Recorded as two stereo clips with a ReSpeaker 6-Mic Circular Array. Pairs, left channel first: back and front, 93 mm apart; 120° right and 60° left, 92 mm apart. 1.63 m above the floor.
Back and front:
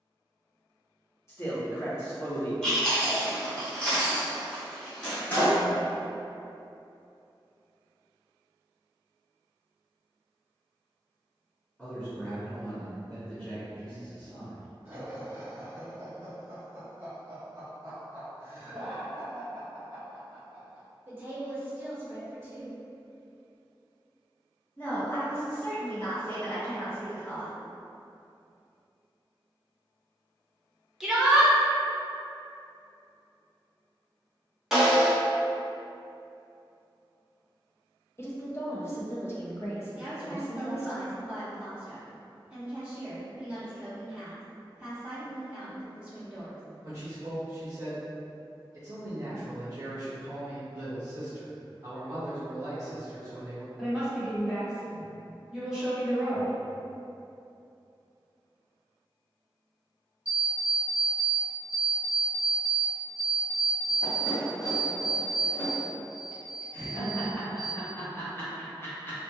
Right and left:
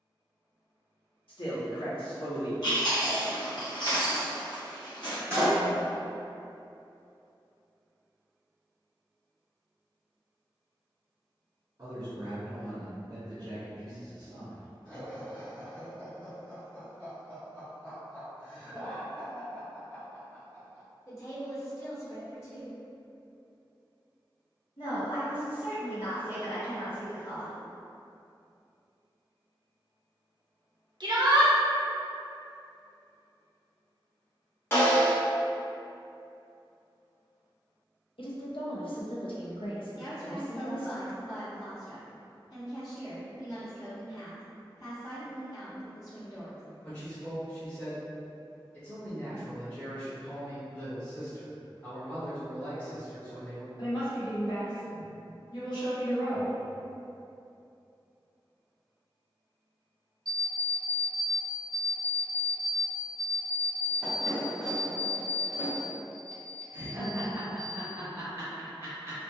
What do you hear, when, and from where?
1.3 s a man speaking: 120° right, 1.1 m
2.6 s chewing: 100° right, 1.2 m
5.3 s a door slam: 115° left, 1.1 m
11.8 s a man speaking: 100° left, 0.9 m
14.8 s laughter: 50° right, 0.7 m
21.1 s a woman speaking: 65° right, 1.0 m
24.8 s a woman speaking: 125° right, 1.7 m
31.0 s a shout: 85° left, 0.8 m
34.7 s a snare drum: 80° right, 1.0 m
38.2 s a woman speaking: 120° right, 0.6 m
40.0 s a woman speaking: 75° right, 0.9 m
46.8 s a man speaking: 50° right, 0.8 m
53.8 s a woman speaking: 85° right, 1.1 m
60.2 s an alarm clock: 145° left, 0.9 m
66.7 s laughter: 120° left, 0.9 m